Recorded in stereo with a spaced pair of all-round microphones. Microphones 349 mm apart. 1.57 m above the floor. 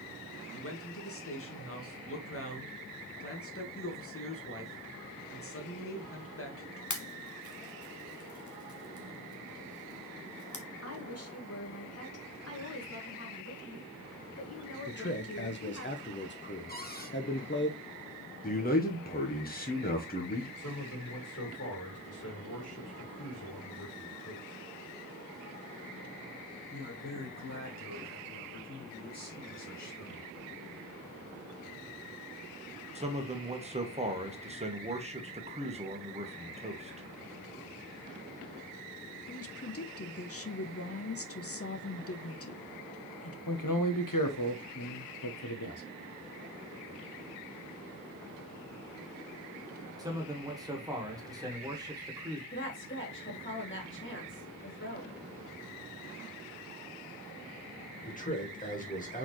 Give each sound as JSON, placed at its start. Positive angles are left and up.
{"t": 0.5, "sound": "a man speaking", "side_deg": 40, "distance_m": 1.4}
{"t": 6.9, "sound": "a pop", "side_deg": 55, "distance_m": 1.0}
{"t": 10.8, "sound": "a woman speaking", "side_deg": 45, "distance_m": 1.4}
{"t": 14.9, "sound": "a man speaking", "side_deg": 30, "distance_m": 0.7}
{"t": 16.7, "sound": "a cupboard door", "side_deg": 25, "distance_m": 1.0}
{"t": 18.4, "sound": "a man speaking", "side_deg": 25, "distance_m": 0.9}
{"t": 20.6, "sound": "a man speaking", "side_deg": 55, "distance_m": 2.5}
{"t": 26.7, "sound": "a man speaking", "side_deg": 50, "distance_m": 2.5}
{"t": 33.0, "sound": "a man speaking", "side_deg": -20, "distance_m": 1.1}
{"t": 39.3, "sound": "a woman speaking", "side_deg": 40, "distance_m": 0.7}
{"t": 43.5, "sound": "a man speaking", "side_deg": 65, "distance_m": 0.9}
{"t": 50.0, "sound": "a man speaking", "side_deg": -10, "distance_m": 1.4}
{"t": 52.5, "sound": "a woman speaking", "side_deg": 35, "distance_m": 2.0}
{"t": 58.0, "sound": "a man speaking", "side_deg": 25, "distance_m": 1.8}